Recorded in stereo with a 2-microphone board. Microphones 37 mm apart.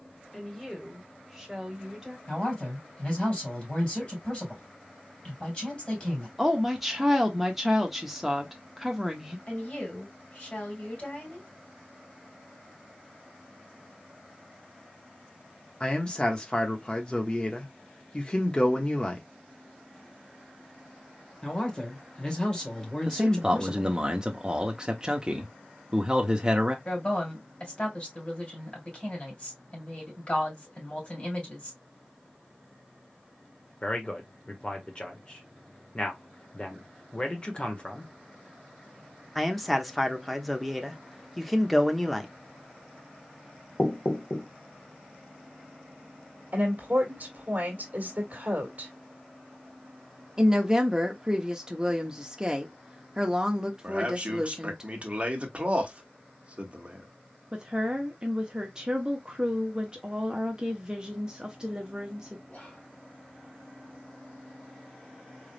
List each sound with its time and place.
0.3 s a woman speaking: 10° left (ahead or behind), 2.5 m; by 2.2 s 10° right (ahead or behind), 2.5 m
2.3 s a man speaking: 30° left (ahead or behind), 3 m
6.4 s a woman speaking: 5° right (ahead or behind), 0.8 m
9.5 s a woman speaking: 45° left (ahead or behind), 3 m
15.8 s a man speaking: 25° left (ahead or behind), 0.8 m
21.4 s a man speaking: 20° left (ahead or behind), 1.9 m
23.1 s a man speaking: 20° right (ahead or behind), 0.7 m
26.9 s a woman speaking: 30° left (ahead or behind), 3 m
33.8 s a man speaking: 30° left (ahead or behind), 1.4 m
39.4 s a man speaking: centre (ahead or behind), 0.8 m
43.8 s knocking: 55° left (ahead or behind), 1.3 m
46.5 s a woman speaking: 45° right (ahead or behind), 1.6 m
50.4 s a woman speaking: 15° right (ahead or behind), 0.7 m
53.8 s a man speaking: 35° right (ahead or behind), 1.2 m
57.5 s a woman speaking: 20° right (ahead or behind), 0.8 m
62.5 s whispering: 45° left (ahead or behind), 2 m